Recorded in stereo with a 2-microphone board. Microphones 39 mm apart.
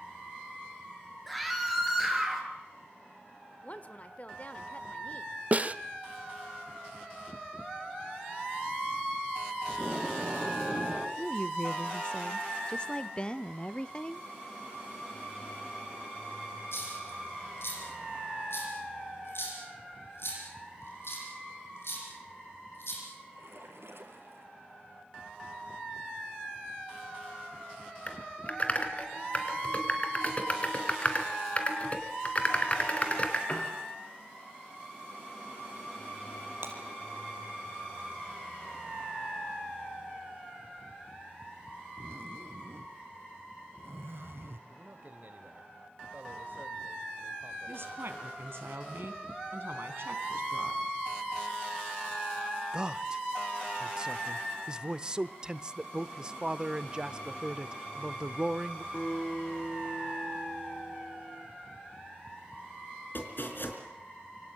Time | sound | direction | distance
1.3 | a scream | centre (ahead or behind) | 6 m
3.6 | a woman speaking | 35° left (ahead or behind) | 1.7 m
5.5 | a snare drum | 40° right (ahead or behind) | 1.0 m
9.7 | tape being pulled | 35° right (ahead or behind) | 8 m
11.2 | a woman speaking | 25° left (ahead or behind) | 0.8 m
16.7 | a dropped coin | 75° left (ahead or behind) | 9.5 m
23.3 | a splash | 75° right (ahead or behind) | 4 m
28.1 | typing on a keyboard | 35° left (ahead or behind) | 3 m
33.5 | a piano | 30° left (ahead or behind) | 4 m
36.6 | breaking glass | 80° right | 4 m
42.0 | a zipper | 80° right | 1.8 m
44.7 | a man speaking | 55° right (ahead or behind) | 1.6 m
47.7 | a woman speaking | 75° right (ahead or behind) | 3.5 m
52.7 | a man speaking | 20° right (ahead or behind) | 0.8 m
58.9 | a guitar | 30° left (ahead or behind) | 3 m
63.1 | chopping | 60° left (ahead or behind) | 4 m